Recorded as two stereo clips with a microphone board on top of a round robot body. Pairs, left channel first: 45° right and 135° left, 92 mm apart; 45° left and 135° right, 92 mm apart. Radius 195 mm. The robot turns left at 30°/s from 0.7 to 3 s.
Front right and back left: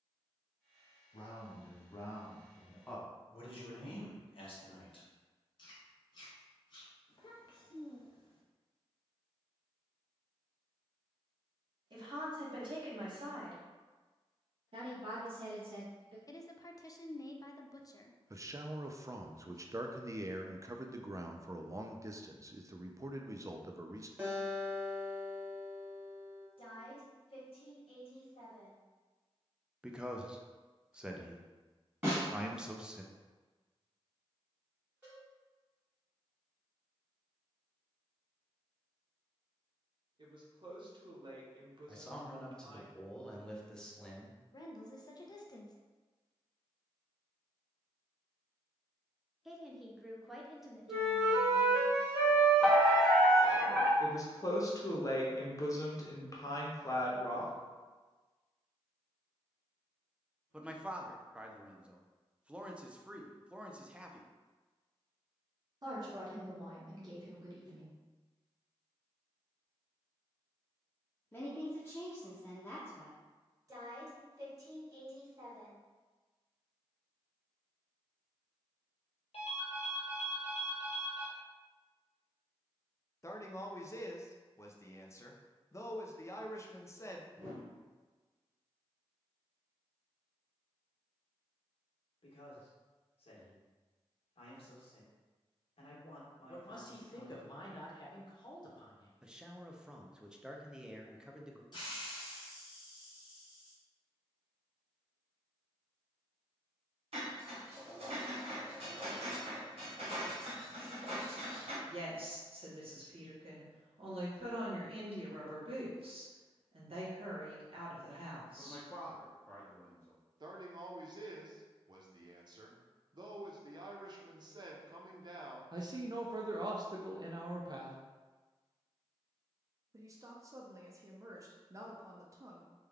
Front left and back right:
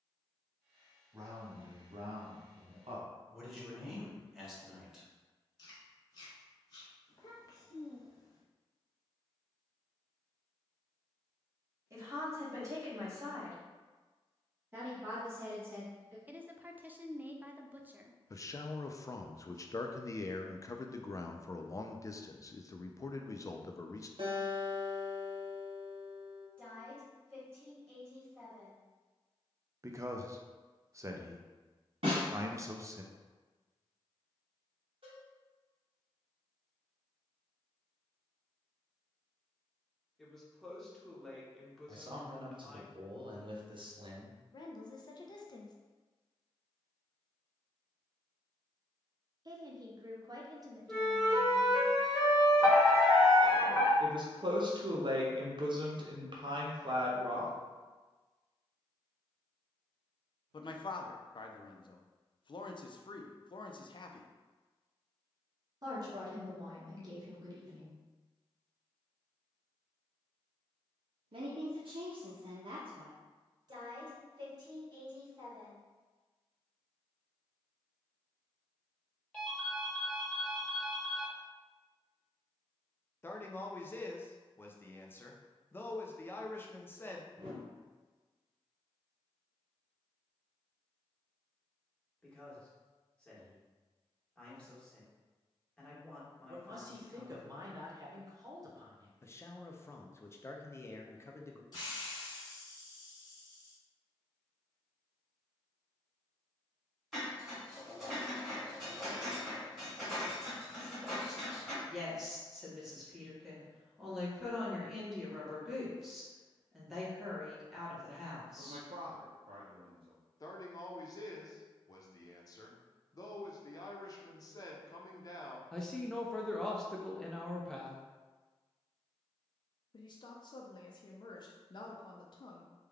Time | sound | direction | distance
1.1 | a man speaking | 75° right | 1.0 m
3.3 | a man speaking | 50° right | 1.5 m
5.6 | chewing | 5° right | 1.1 m
7.1 | a child speaking | 5° right | 0.8 m
11.9 | a woman speaking | 170° left | 1.5 m
14.7 | a woman speaking | 160° left | 0.8 m
16.3 | a woman speaking | 75° right | 0.6 m
18.3 | a man speaking | 85° left | 0.5 m
24.2 | a guitar | 155° right | 1.2 m
26.6 | a woman speaking | 55° right | 1.3 m
29.8 | a man speaking | 150° right | 0.6 m
32.0 | a snare drum | 155° right | 1.5 m
35.0 | a cowbell | 155° right | 0.5 m
40.2 | a woman speaking | 130° left | 1.1 m
41.9 | a man speaking | 125° right | 0.9 m
44.5 | a woman speaking | straight ahead | 0.6 m
49.5 | a woman speaking | 140° right | 0.8 m
50.9 | a flute | 130° left | 1.2 m
52.6 | a fire alarm | 45° left | 1.5 m
54.0 | a woman speaking | 100° right | 0.7 m
60.5 | a man speaking | 60° left | 0.6 m
65.8 | a woman speaking | straight behind | 1.5 m
71.3 | a woman speaking | 115° right | 0.6 m
73.7 | a woman speaking | 175° right | 1.8 m
79.3 | a ringtone | 40° right | 1.3 m
83.2 | a man speaking | 5° right | 0.7 m
87.4 | a whoosh | 165° right | 1.8 m
92.2 | a man speaking | 35° right | 1.2 m
96.5 | a man speaking | 85° right | 0.8 m
99.2 | a man speaking | 60° left | 0.7 m
101.7 | a hiss | 5° right | 1.2 m
107.1 | dishes clattering | 140° left | 1.8 m
111.8 | a woman speaking | 135° left | 1.3 m
118.6 | a man speaking | 125° right | 0.6 m
120.4 | a man speaking | 95° left | 0.7 m
125.7 | a man speaking | 125° left | 0.6 m
129.9 | a woman speaking | 80° left | 0.5 m